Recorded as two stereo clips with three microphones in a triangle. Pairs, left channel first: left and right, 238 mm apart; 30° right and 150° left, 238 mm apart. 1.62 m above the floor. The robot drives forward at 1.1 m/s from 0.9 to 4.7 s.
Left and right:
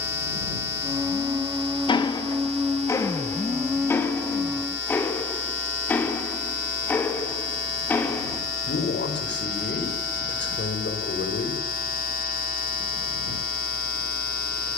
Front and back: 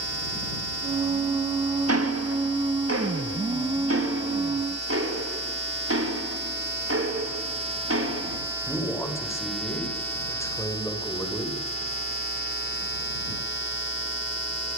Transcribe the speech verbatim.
Want to see me? Exclaimed Uncle Wiggily.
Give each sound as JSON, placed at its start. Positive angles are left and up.
{"t": 1.9, "sound": "ticking", "azimuth_deg": 160, "distance_m": 1.8}
{"t": 8.7, "sound": "a man speaking", "azimuth_deg": 50, "distance_m": 7.0}